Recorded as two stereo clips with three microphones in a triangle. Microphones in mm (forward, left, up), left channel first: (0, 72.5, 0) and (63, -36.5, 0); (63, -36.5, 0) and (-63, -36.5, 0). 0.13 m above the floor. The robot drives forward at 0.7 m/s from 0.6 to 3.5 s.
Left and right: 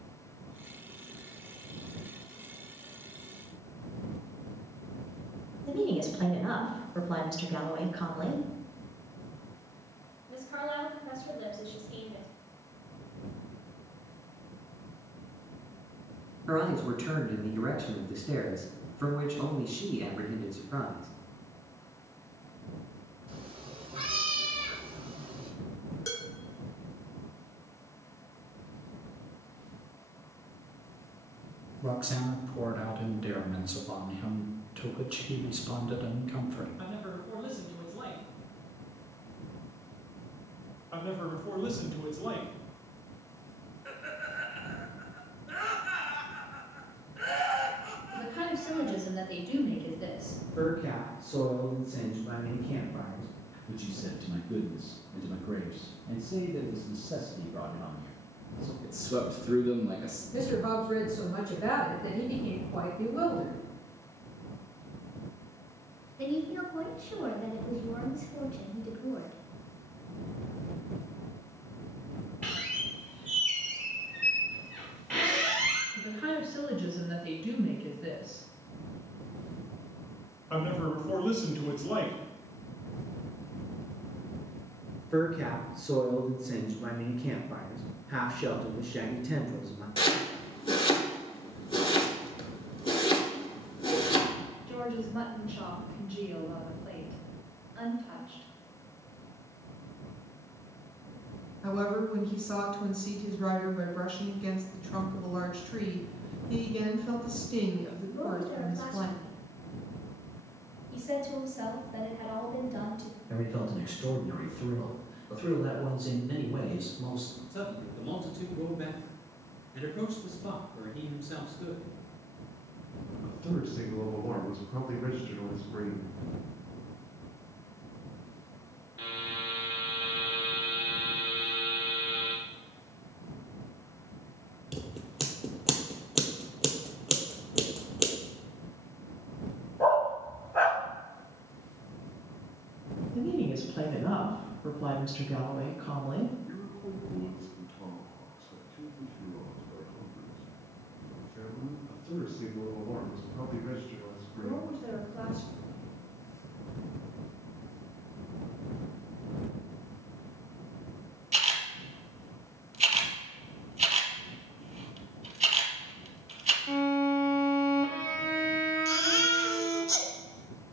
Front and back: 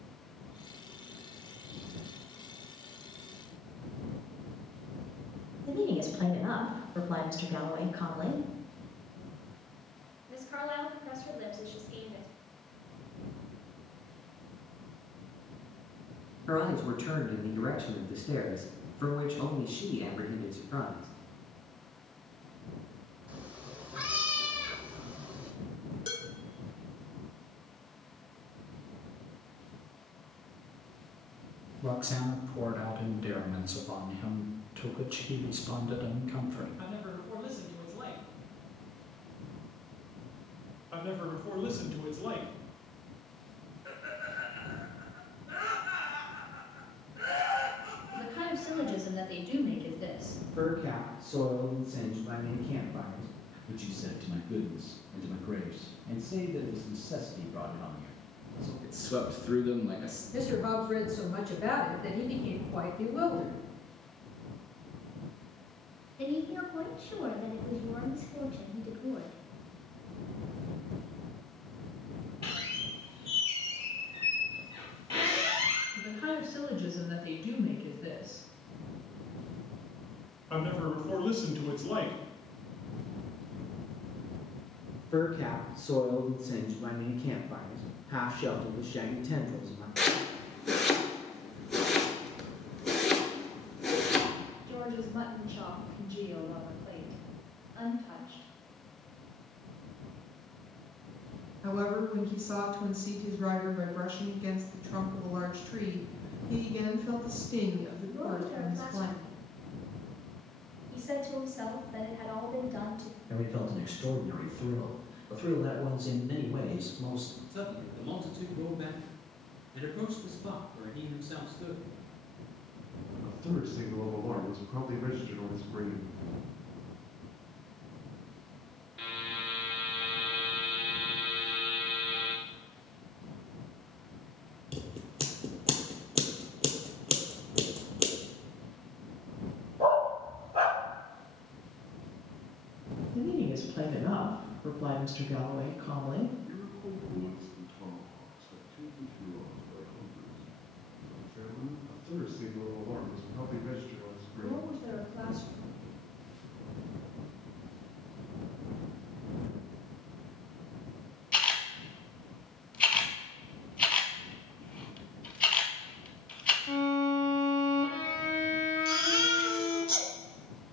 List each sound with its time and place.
5.7 s a woman speaking: 155° right, 1.1 m
10.3 s a woman speaking: 125° left, 1.7 m
16.5 s a man speaking: 35° left, 1.2 m
23.3 s a cat meowing: 100° right, 0.5 m
26.1 s dishes clattering: 170° left, 1.2 m
31.8 s a man speaking: 125° right, 1.1 m
36.8 s a man speaking: 130° right, 1.7 m
40.9 s a man speaking: 120° left, 1.3 m
43.9 s laughter: 150° right, 1.3 m
48.1 s a woman speaking: 155° left, 1.7 m
50.4 s a man speaking: 165° left, 1.6 m
53.7 s a man speaking: 105° right, 2.0 m
58.8 s a man speaking: 95° right, 1.5 m
60.3 s a woman speaking: 90° left, 1.6 m
66.2 s a woman speaking: 80° left, 1.4 m
72.4 s a squeak: 165° right, 1.8 m
76.0 s a woman speaking: 120° right, 1.4 m
80.5 s a man speaking: 75° left, 1.2 m
85.0 s a man speaking: 35° left, 1.4 m
90.0 s chopping: 90° left, 0.7 m
94.7 s a woman speaking: 135° right, 1.6 m
101.6 s a woman speaking: 165° right, 1.4 m
108.1 s a woman speaking: 125° left, 1.4 m
110.9 s a woman speaking: 120° right, 1.9 m
113.3 s a man speaking: 165° left, 1.7 m
117.5 s a man speaking: 175° right, 1.7 m
123.2 s a man speaking: 175° left, 1.3 m
129.0 s a buzzer: 100° right, 1.8 m
134.7 s scissors: 150° right, 0.7 m
139.8 s a dog barking: 170° right, 0.7 m
143.1 s a woman speaking: 170° right, 1.6 m
146.4 s a man speaking: 170° left, 1.5 m
151.8 s a man speaking: 115° left, 2 m
154.3 s a woman speaking: straight behind, 1.2 m
161.3 s a camera shutter: 80° right, 0.6 m
166.7 s a violin: 50° left, 0.9 m
168.8 s a baby crying: 165° left, 0.5 m